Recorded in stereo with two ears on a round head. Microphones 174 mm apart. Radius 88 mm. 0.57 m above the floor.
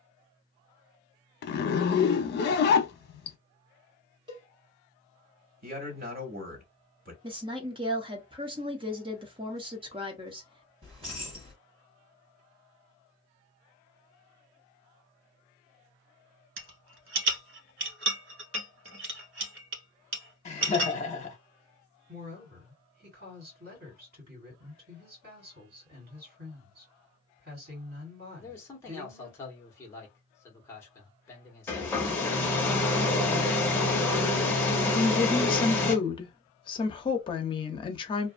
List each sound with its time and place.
1.4 s a zipper: 55° left (ahead or behind), 0.7 m
4.3 s a cowbell: 25° right (ahead or behind), 1.1 m
5.6 s a man speaking: 50° right (ahead or behind), 1.2 m
7.2 s a woman speaking: 25° right (ahead or behind), 0.7 m
10.8 s keys jangling: 30° right (ahead or behind), 1.4 m
16.6 s a rattle: 65° right (ahead or behind), 1.0 m
20.4 s laughter: 35° left (ahead or behind), 0.9 m
22.1 s a woman speaking: 50° right (ahead or behind), 2.0 m
28.3 s a man speaking: 15° left (ahead or behind), 1.1 m
31.7 s a hair dryer: 10° left (ahead or behind), 0.8 m
35.0 s a woman speaking: 25° left (ahead or behind), 0.6 m